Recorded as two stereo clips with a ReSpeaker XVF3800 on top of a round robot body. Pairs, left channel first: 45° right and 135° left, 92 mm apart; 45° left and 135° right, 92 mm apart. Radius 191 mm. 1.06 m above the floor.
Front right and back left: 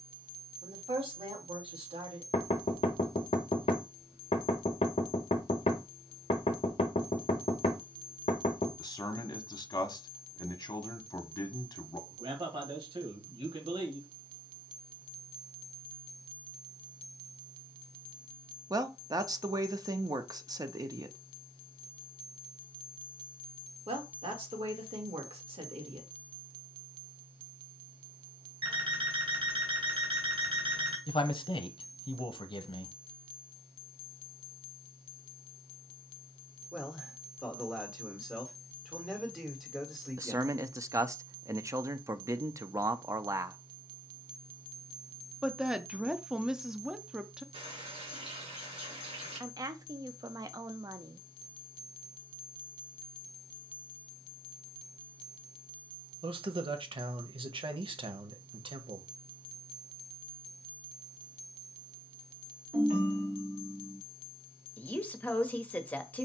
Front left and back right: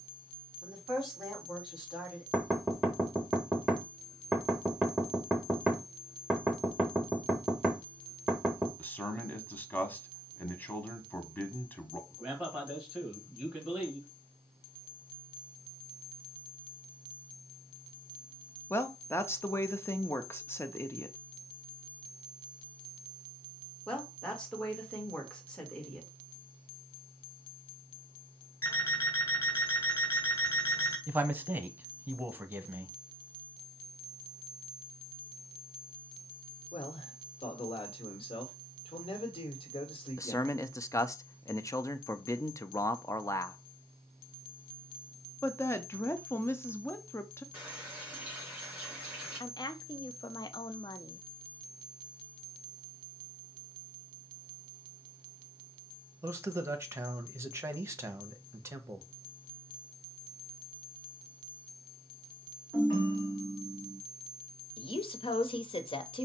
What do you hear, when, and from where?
0.6 s a woman speaking: 140° left, 3 m
2.3 s knocking: 55° right, 0.5 m
8.8 s a man speaking: 15° right, 1.0 m
12.1 s a man speaking: 145° left, 1.7 m
18.7 s a woman speaking: 100° left, 0.9 m
23.9 s a woman speaking: 125° left, 1.7 m
28.6 s an alarm clock: 110° left, 2 m
31.1 s a man speaking: 65° right, 0.9 m
36.7 s a man speaking: 45° left, 1.2 m
40.2 s a man speaking: 90° left, 0.7 m
45.4 s a woman speaking: 60° left, 0.7 m
47.5 s a running tap: 150° left, 2 m
49.4 s a woman speaking: 85° left, 0.7 m
56.2 s a man speaking: 165° left, 0.9 m
62.7 s a ringtone: 105° left, 1.6 m
64.8 s a woman speaking: 30° left, 1.0 m